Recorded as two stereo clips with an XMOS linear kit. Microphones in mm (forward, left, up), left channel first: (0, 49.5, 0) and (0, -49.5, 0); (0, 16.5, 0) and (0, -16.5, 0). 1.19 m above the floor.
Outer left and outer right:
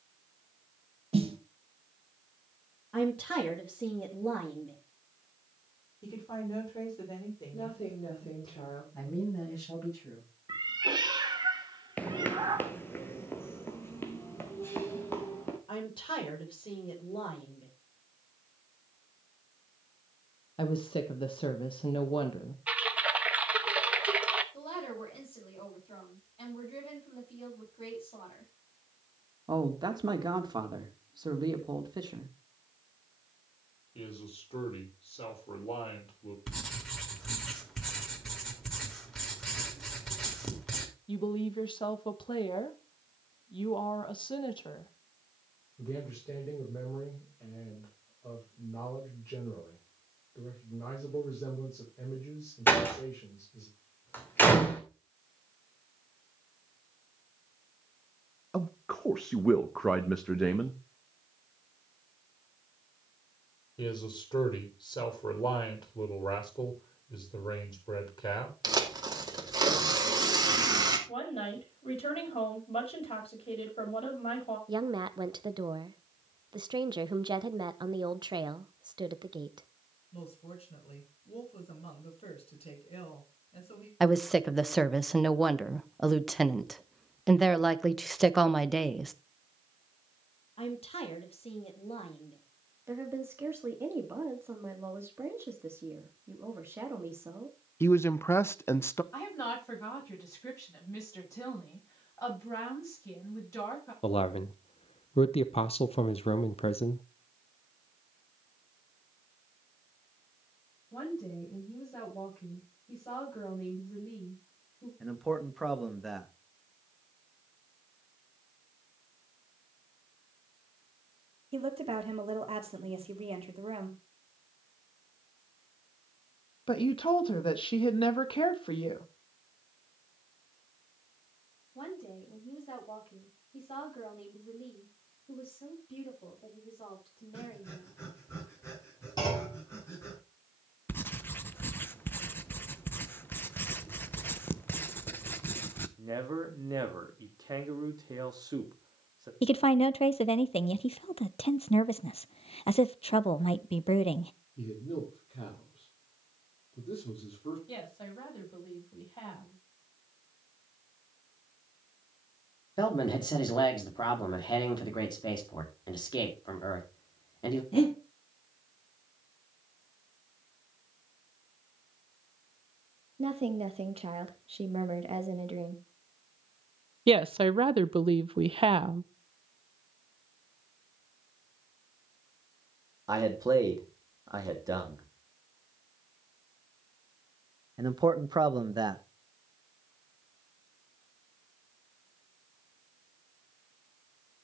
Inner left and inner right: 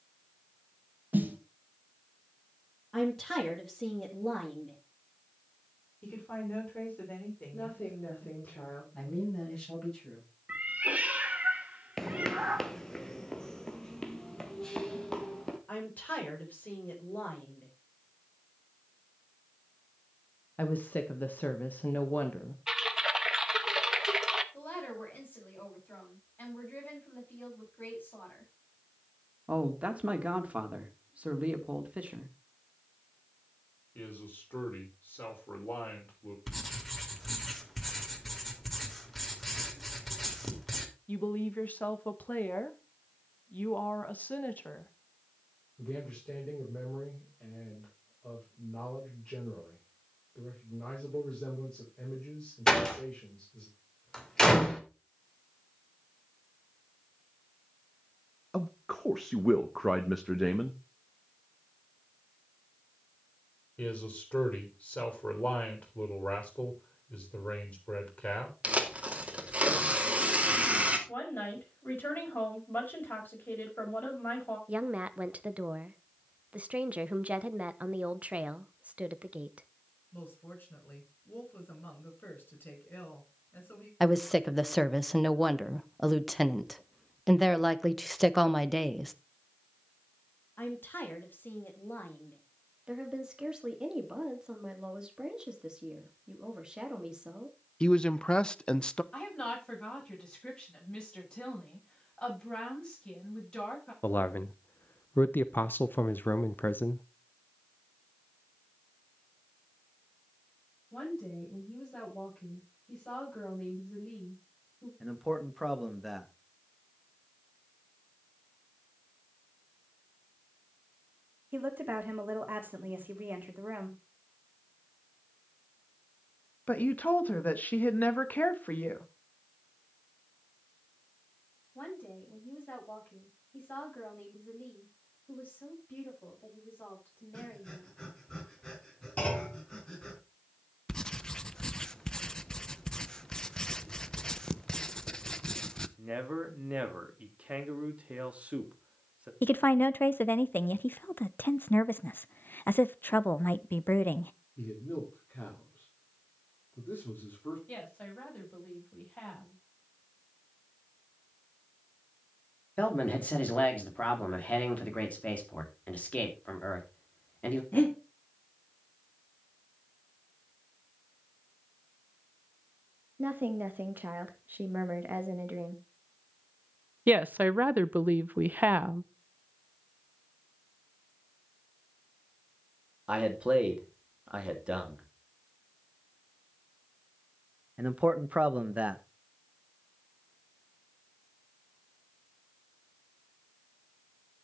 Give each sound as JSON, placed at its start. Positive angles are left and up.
{"t": 1.1, "sound": "a snare drum", "side_deg": -75, "distance_m": 1.5}
{"t": 2.9, "sound": "a woman speaking", "side_deg": 10, "distance_m": 2.5}
{"t": 6.0, "sound": "a woman speaking", "side_deg": 45, "distance_m": 4.0}
{"t": 7.5, "sound": "a woman speaking", "side_deg": 75, "distance_m": 4.5}
{"t": 8.9, "sound": "a man speaking", "side_deg": 35, "distance_m": 7.5}
{"t": 10.5, "sound": "a cat meowing", "side_deg": -45, "distance_m": 1.8}
{"t": 12.0, "sound": "footsteps", "side_deg": 15, "distance_m": 1.2}
{"t": 15.7, "sound": "a woman speaking", "side_deg": 55, "distance_m": 5.5}
{"t": 20.6, "sound": "a woman speaking", "side_deg": 60, "distance_m": 1.1}
{"t": 22.7, "sound": "typing on a keyboard", "side_deg": -15, "distance_m": 0.9}
{"t": 24.5, "sound": "a woman speaking", "side_deg": 65, "distance_m": 6.5}
{"t": 29.5, "sound": "a man speaking", "side_deg": -45, "distance_m": 1.9}
{"t": 34.0, "sound": "a man speaking", "side_deg": 75, "distance_m": 5.0}
{"t": 36.5, "sound": "writing", "side_deg": 5, "distance_m": 3.0}
{"t": 41.1, "sound": "a woman speaking", "side_deg": 55, "distance_m": 1.3}
{"t": 45.8, "sound": "a man speaking", "side_deg": 25, "distance_m": 5.5}
{"t": 52.7, "sound": "a door slam", "side_deg": 20, "distance_m": 3.0}
{"t": 58.5, "sound": "a man speaking", "side_deg": 5, "distance_m": 0.8}
{"t": 63.8, "sound": "a man speaking", "side_deg": 50, "distance_m": 3.5}
{"t": 68.6, "sound": "tearing paper", "side_deg": -40, "distance_m": 2.5}
{"t": 71.1, "sound": "a woman speaking", "side_deg": 75, "distance_m": 5.0}
{"t": 74.7, "sound": "a woman speaking", "side_deg": -45, "distance_m": 0.9}
{"t": 80.1, "sound": "a woman speaking", "side_deg": 75, "distance_m": 6.5}
{"t": 84.0, "sound": "a woman speaking", "side_deg": 0, "distance_m": 0.8}
{"t": 90.6, "sound": "a woman speaking", "side_deg": 80, "distance_m": 2.5}
{"t": 92.9, "sound": "a woman speaking", "side_deg": -25, "distance_m": 2.5}
{"t": 97.8, "sound": "a man speaking", "side_deg": 25, "distance_m": 0.7}
{"t": 99.1, "sound": "a woman speaking", "side_deg": 35, "distance_m": 8.0}
{"t": 104.0, "sound": "a man speaking", "side_deg": 75, "distance_m": 0.5}
{"t": 110.9, "sound": "a woman speaking", "side_deg": 35, "distance_m": 7.0}
{"t": 115.0, "sound": "a man speaking", "side_deg": 0, "distance_m": 1.2}
{"t": 121.5, "sound": "a woman speaking", "side_deg": -75, "distance_m": 2.5}
{"t": 126.7, "sound": "a woman speaking", "side_deg": 60, "distance_m": 1.3}
{"t": 131.8, "sound": "a woman speaking", "side_deg": 60, "distance_m": 7.5}
{"t": 137.3, "sound": "breathing", "side_deg": 25, "distance_m": 4.0}
{"t": 139.2, "sound": "a clunk", "side_deg": 45, "distance_m": 8.0}
{"t": 140.9, "sound": "writing", "side_deg": 20, "distance_m": 0.6}
{"t": 146.0, "sound": "a man speaking", "side_deg": -40, "distance_m": 2.0}
{"t": 149.4, "sound": "a woman speaking", "side_deg": 80, "distance_m": 0.5}
{"t": 154.6, "sound": "a man speaking", "side_deg": 80, "distance_m": 3.5}
{"t": 157.7, "sound": "a woman speaking", "side_deg": 50, "distance_m": 6.0}
{"t": 162.8, "sound": "a man speaking", "side_deg": 45, "distance_m": 3.0}
{"t": 167.7, "sound": "breathing", "side_deg": 65, "distance_m": 2.5}
{"t": 173.2, "sound": "a woman speaking", "side_deg": -80, "distance_m": 1.4}
{"t": 177.1, "sound": "a woman speaking", "side_deg": -65, "distance_m": 0.6}
{"t": 183.1, "sound": "a man speaking", "side_deg": -35, "distance_m": 2.5}
{"t": 187.8, "sound": "a man speaking", "side_deg": -45, "distance_m": 0.8}